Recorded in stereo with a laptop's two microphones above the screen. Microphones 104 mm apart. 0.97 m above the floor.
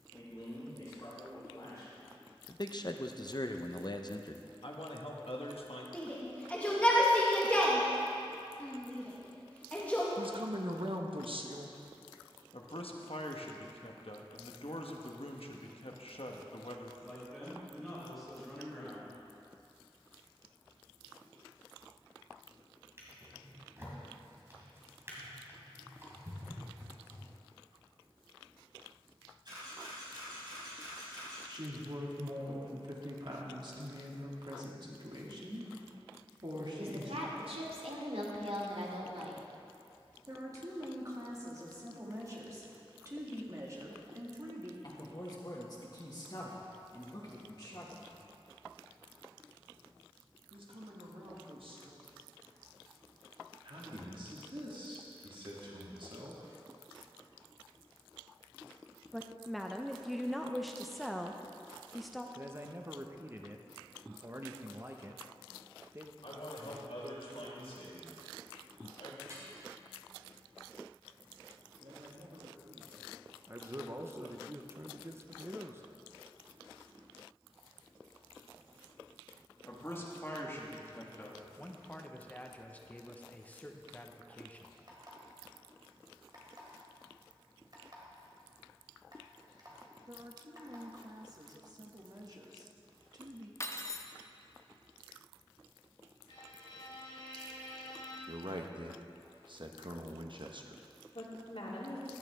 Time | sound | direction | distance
0.1 | a man speaking | 30° left (ahead or behind) | 4.5 m
2.5 | a man speaking | 45° left (ahead or behind) | 0.7 m
4.6 | a man speaking | 70° left (ahead or behind) | 1.4 m
5.9 | a shout | 15° left (ahead or behind) | 1.1 m
10.2 | a woman speaking | 65° right (ahead or behind) | 1.1 m
12.5 | a man speaking | 75° left (ahead or behind) | 1.1 m
17.0 | a man speaking | centre (ahead or behind) | 3.5 m
23.0 | a drawer | 25° right (ahead or behind) | 2.5 m
29.4 | a camera shutter | 50° right (ahead or behind) | 4.5 m
31.5 | a woman speaking | 50° right (ahead or behind) | 2 m
36.7 | a woman speaking | 85° right | 2.5 m
40.3 | a woman speaking | 35° right (ahead or behind) | 1.7 m
44.8 | a man speaking | 45° left (ahead or behind) | 1.5 m
50.5 | a woman speaking | 65° right (ahead or behind) | 1.7 m
53.6 | a man speaking | 55° right (ahead or behind) | 1.6 m
59.1 | a woman speaking | centre (ahead or behind) | 0.5 m
62.4 | a man speaking | 25° right (ahead or behind) | 1.0 m
66.2 | a man speaking | 85° left | 3.5 m
69.2 | dripping | 30° right (ahead or behind) | 1.8 m
71.8 | a man speaking | 70° right (ahead or behind) | 1.5 m
73.5 | a man speaking | 25° right (ahead or behind) | 0.8 m
79.7 | a man speaking | 25° left (ahead or behind) | 1.3 m
81.6 | a man speaking | 15° left (ahead or behind) | 0.9 m
84.9 | an alarm clock | 45° right (ahead or behind) | 1.7 m
90.1 | a woman speaking | 40° right (ahead or behind) | 1.6 m
93.6 | cutlery clinking | 30° left (ahead or behind) | 0.8 m
96.3 | a violin | 55° left (ahead or behind) | 2 m
98.3 | a man speaking | 55° right (ahead or behind) | 0.9 m
101.2 | a woman speaking | 75° left (ahead or behind) | 2 m